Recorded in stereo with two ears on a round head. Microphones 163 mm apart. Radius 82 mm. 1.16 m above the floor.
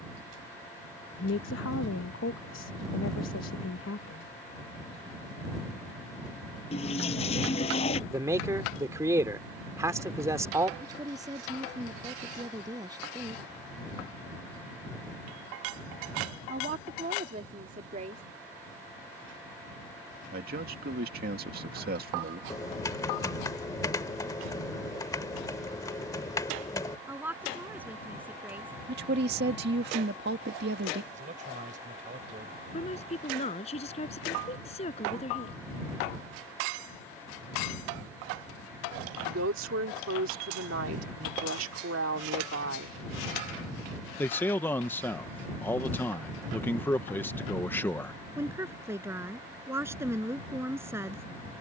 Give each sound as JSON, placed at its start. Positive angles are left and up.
{"t": 1.2, "sound": "a woman speaking", "side_deg": 80}
{"t": 6.7, "sound": "a toilet flushing", "side_deg": 35}
{"t": 8.1, "sound": "a man speaking", "side_deg": -20}
{"t": 10.8, "sound": "a woman speaking", "side_deg": -20}
{"t": 16.5, "sound": "a woman speaking", "side_deg": -40}
{"t": 20.3, "sound": "a man speaking", "side_deg": -55}
{"t": 22.5, "sound": "typing on a keyboard", "side_deg": 20}
{"t": 27.1, "sound": "a woman speaking", "side_deg": -10}
{"t": 28.9, "sound": "a woman speaking", "side_deg": -65}
{"t": 31.1, "sound": "a man speaking", "side_deg": -45}
{"t": 32.7, "sound": "a woman speaking", "side_deg": 35}
{"t": 39.2, "sound": "a woman speaking", "side_deg": -80}
{"t": 44.2, "sound": "a man speaking", "side_deg": 10}
{"t": 48.4, "sound": "a woman speaking", "side_deg": -15}